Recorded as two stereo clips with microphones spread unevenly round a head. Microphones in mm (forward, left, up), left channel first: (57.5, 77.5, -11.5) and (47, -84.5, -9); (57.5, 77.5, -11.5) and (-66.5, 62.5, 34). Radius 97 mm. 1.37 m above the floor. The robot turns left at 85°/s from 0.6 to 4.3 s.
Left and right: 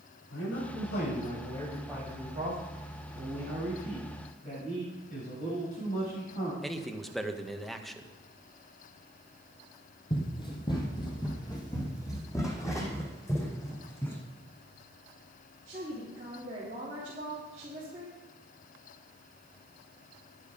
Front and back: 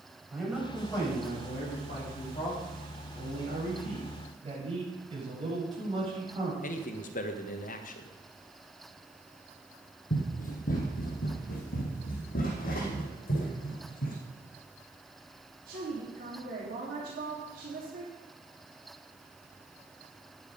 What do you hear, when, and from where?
0.3 s a man speaking: 100° left, 7 m; by 6.5 s 145° left, 7 m
6.6 s a man speaking: 5° right, 1.4 m
10.1 s running footsteps: 30° left, 3 m; by 14.2 s 10° left, 5.5 m
15.7 s a woman speaking: 160° right, 3.5 m